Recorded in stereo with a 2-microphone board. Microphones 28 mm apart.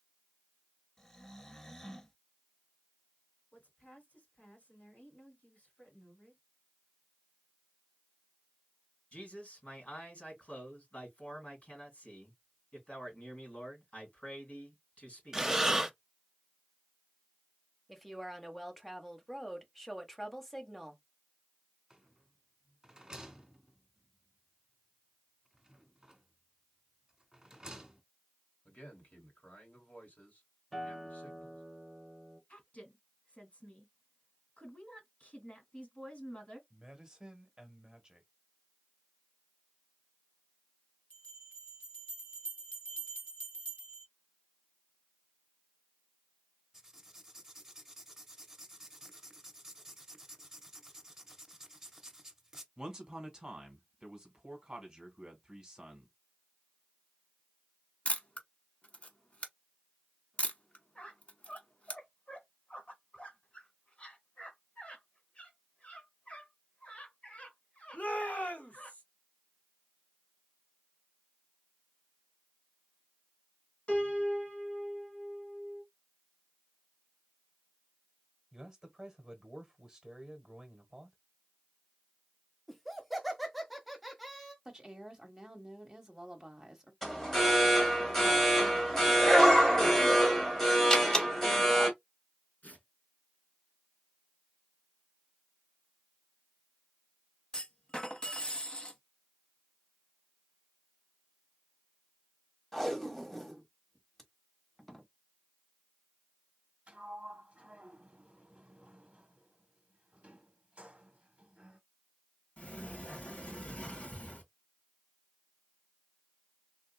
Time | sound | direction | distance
1.0 | snoring | 20° left (ahead or behind) | 0.6 m
3.5 | a woman speaking | 55° left (ahead or behind) | 3 m
9.1 | a man speaking | 50° left (ahead or behind) | 3 m
15.3 | breathing | 15° right (ahead or behind) | 0.5 m
17.9 | a woman speaking | 10° left (ahead or behind) | 1.0 m
21.9 | a rattle | 20° right (ahead or behind) | 1.2 m
28.6 | a man speaking | 55° left (ahead or behind) | 3 m
30.7 | a guitar | 10° left (ahead or behind) | 1.5 m
32.5 | a woman speaking | 45° left (ahead or behind) | 1.9 m
36.7 | a man speaking | 25° right (ahead or behind) | 1.1 m
41.1 | a bell | 45° left (ahead or behind) | 2 m
46.7 | writing | 15° right (ahead or behind) | 0.9 m
52.8 | a man speaking | 25° right (ahead or behind) | 1.7 m
58.0 | a camera shutter | 50° left (ahead or behind) | 0.9 m
61.0 | a squeak | 50° left (ahead or behind) | 1.5 m
67.9 | a shout | 60° left (ahead or behind) | 2.5 m
73.9 | a piano | 45° left (ahead or behind) | 3 m
78.5 | a man speaking | 20° right (ahead or behind) | 1.3 m
82.7 | laughter | 5° left (ahead or behind) | 1.0 m
84.7 | a woman speaking | 15° right (ahead or behind) | 0.9 m
87.0 | an alarm | 15° left (ahead or behind) | 1.8 m
90.9 | a door slam | 25° left (ahead or behind) | 1.1 m
92.6 | tearing paper | 70° left (ahead or behind) | 2.5 m
97.5 | a clunk | 30° left (ahead or behind) | 0.7 m
102.7 | tape being pulled | 10° left (ahead or behind) | 1.1 m
106.9 | a sliding door | 45° right (ahead or behind) | 1.0 m
112.6 | a sliding door | 40° left (ahead or behind) | 2 m